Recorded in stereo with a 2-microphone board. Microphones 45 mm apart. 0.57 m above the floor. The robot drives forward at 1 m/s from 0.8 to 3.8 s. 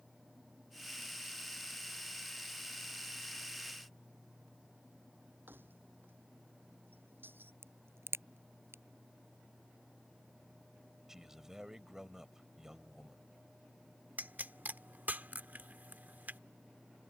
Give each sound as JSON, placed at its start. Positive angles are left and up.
{"t": 5.5, "sound": "keys jangling", "side_deg": -55}
{"t": 7.6, "sound": "a crack", "side_deg": -70}
{"t": 11.1, "sound": "a man speaking", "side_deg": -10}
{"t": 14.2, "sound": "a pop", "side_deg": -45}